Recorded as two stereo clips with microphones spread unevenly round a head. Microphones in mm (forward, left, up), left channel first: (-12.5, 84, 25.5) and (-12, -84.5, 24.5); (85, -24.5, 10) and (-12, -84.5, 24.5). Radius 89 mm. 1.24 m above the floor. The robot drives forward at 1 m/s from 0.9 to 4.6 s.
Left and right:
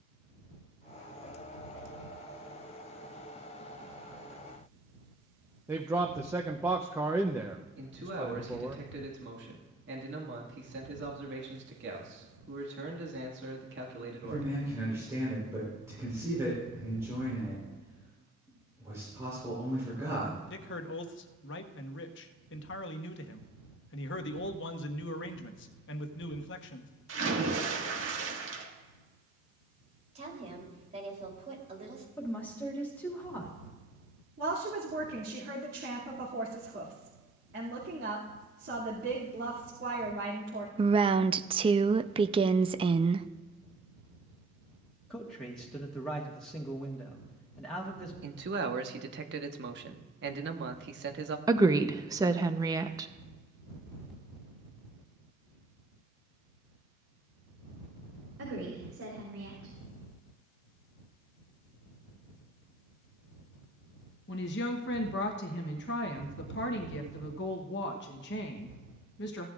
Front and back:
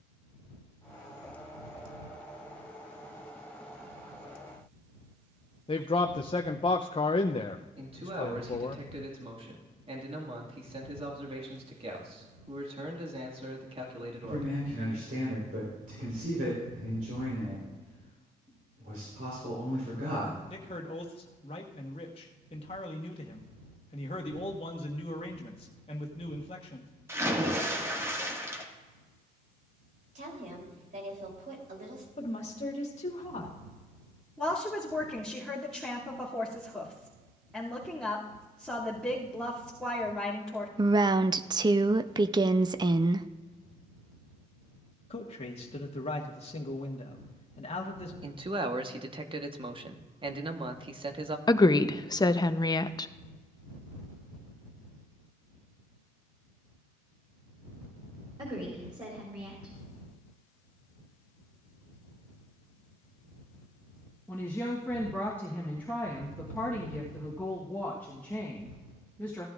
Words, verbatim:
They've dropped the second boxcar in there, In two explained hours he Fuller. detected its motion, and in a month he sent his observations to Gauss, who returned as answer the calculated Every orbit. man can understand it, but to conceive it and enjoying it was possible only for God. Dick heard oaths ripe and rich, entirely new to him, and he heard the old ones in new arrangements and with new inflection. Tell him that if he'll put a little But mustard is too hot. While she was working, she heard the tramp of a horse's hoofs, and looking up, saw the big, bluff squire riding toward her. Round two begins in. Coat trade stood at the right of the single window, and out of this. In two hours he detected its motion, and in a month he sent his. Ob- Agreed, said Henriette. Agreed, said Henriette. When his young friend brought to him in triumph the parting gift of a gold watch and chain, Mister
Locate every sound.
5.7 s a man speaking: 15° right, 0.6 m
7.8 s a man speaking: 110° right, 2 m
14.2 s a man speaking: 165° right, 4 m
20.5 s a man speaking: 80° left, 1.2 m
27.1 s a splash: 80° right, 1.9 m
30.1 s a woman speaking: 140° right, 3.5 m
32.2 s a woman speaking: 10° left, 1.9 m
34.4 s a woman speaking: 60° right, 2.5 m
40.8 s a woman speaking: 115° right, 0.5 m
45.1 s a man speaking: 5° left, 1.4 m
48.2 s a man speaking: 105° right, 1.2 m
51.5 s a woman speaking: 20° right, 0.7 m
58.4 s a woman speaking: 100° right, 3.5 m
64.3 s a woman speaking: 110° left, 1.1 m